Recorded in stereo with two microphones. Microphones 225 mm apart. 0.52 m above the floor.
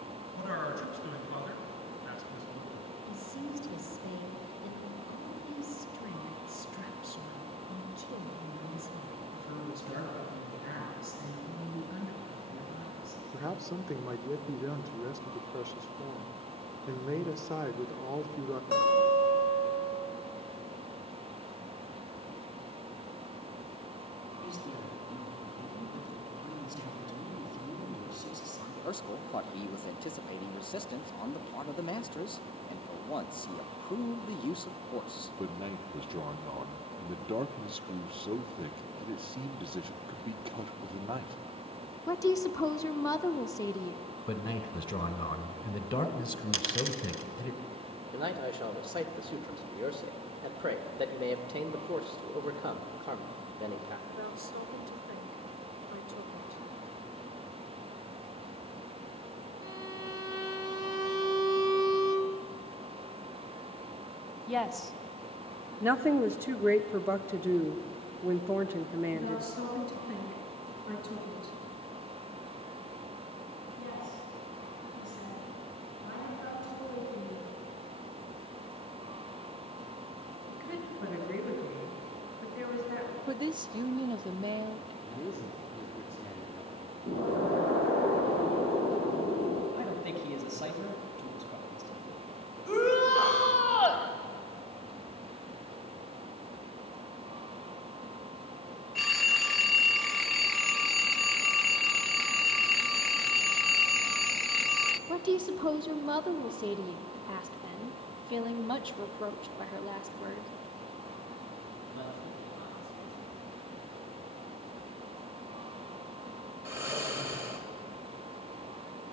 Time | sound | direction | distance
0.4 | a man speaking | 75° right (ahead or behind) | 4 m
3.0 | a woman speaking | 60° right (ahead or behind) | 2.5 m
9.3 | a woman speaking | 45° right (ahead or behind) | 7.5 m
13.3 | a man speaking | 15° right (ahead or behind) | 0.9 m
18.7 | a guitar | 45° right (ahead or behind) | 4 m
24.4 | a woman speaking | 20° right (ahead or behind) | 4.5 m
28.8 | a man speaking | 25° left (ahead or behind) | 0.7 m
35.4 | a man speaking | 25° right (ahead or behind) | 0.8 m
42.1 | a woman speaking | 15° left (ahead or behind) | 0.9 m
44.3 | a man speaking | 20° left (ahead or behind) | 2 m
46.5 | a dropped coin | 70° right (ahead or behind) | 1.2 m
48.1 | a man speaking | 20° right (ahead or behind) | 1.9 m
54.1 | a woman speaking | 65° right (ahead or behind) | 1.7 m
59.6 | a violin | 15° right (ahead or behind) | 1.4 m
64.5 | a woman speaking | centre (ahead or behind) | 1.1 m
65.8 | a woman speaking | 10° right (ahead or behind) | 0.9 m
69.1 | a woman speaking | 40° right (ahead or behind) | 6.5 m
73.8 | a woman speaking | 55° right (ahead or behind) | 7 m
80.5 | a woman speaking | 50° right (ahead or behind) | 5.5 m
83.3 | a woman speaking | 20° right (ahead or behind) | 0.7 m
85.0 | a man speaking | 5° left (ahead or behind) | 8 m
87.1 | an explosion | 40° right (ahead or behind) | 7 m
89.7 | a man speaking | 30° right (ahead or behind) | 4 m
92.7 | a shout | 10° left (ahead or behind) | 2.5 m
99.0 | a phone ringing | centre (ahead or behind) | 0.8 m
105.1 | a woman speaking | 20° right (ahead or behind) | 1.2 m
111.9 | a man speaking | 75° right (ahead or behind) | 8 m
116.7 | snoring | 10° right (ahead or behind) | 2 m